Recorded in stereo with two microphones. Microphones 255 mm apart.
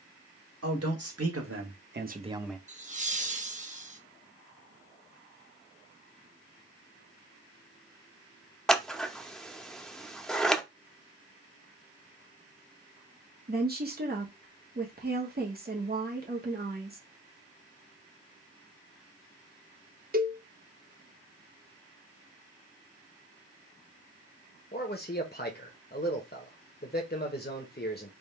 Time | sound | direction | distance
0.6 | a man speaking | 70° right (ahead or behind) | 1.8 m
2.7 | laughter | 30° right (ahead or behind) | 0.8 m
8.7 | scissors | centre (ahead or behind) | 0.6 m
13.5 | a woman speaking | 40° right (ahead or behind) | 0.9 m
20.1 | a cowbell | 35° right (ahead or behind) | 0.5 m
24.7 | a man speaking | 40° left (ahead or behind) | 0.8 m